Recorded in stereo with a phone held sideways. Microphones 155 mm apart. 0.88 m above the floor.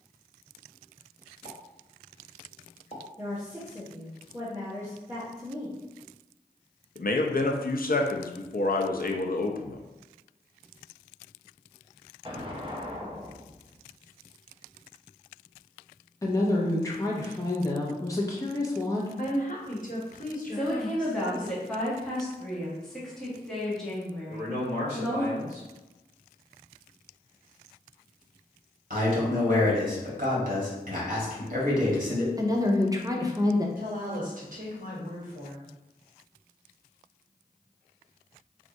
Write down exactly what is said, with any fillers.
There are six of you. What matters that to me? It may have been a few seconds before I was able to open them. Another who tried to find them was a curious lot. I am happy to have pleased your So it came about at five past three on the sixteenth day of January. There were no marks of violence. I don't know where it is, but God does, and I ask him every day to send it. Another who tried to find them. Tell Alice to take my word for it.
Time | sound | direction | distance
1.4 | a pop | 35° left (ahead or behind) | 0.8 m
3.2 | a woman speaking | 20° right (ahead or behind) | 1.1 m
7.0 | a man speaking | 60° left (ahead or behind) | 0.5 m
12.2 | an explosion | 30° right (ahead or behind) | 0.6 m
16.2 | a woman speaking | 20° left (ahead or behind) | 0.9 m
19.2 | a woman speaking | 55° left (ahead or behind) | 1.2 m
20.5 | a woman speaking | 5° left (ahead or behind) | 1.5 m
24.3 | a man speaking | 35° right (ahead or behind) | 1.9 m
28.9 | a man speaking | 55° right (ahead or behind) | 1.7 m
32.4 | a woman speaking | 20° right (ahead or behind) | 0.6 m
33.8 | a woman speaking | 55° right (ahead or behind) | 1.2 m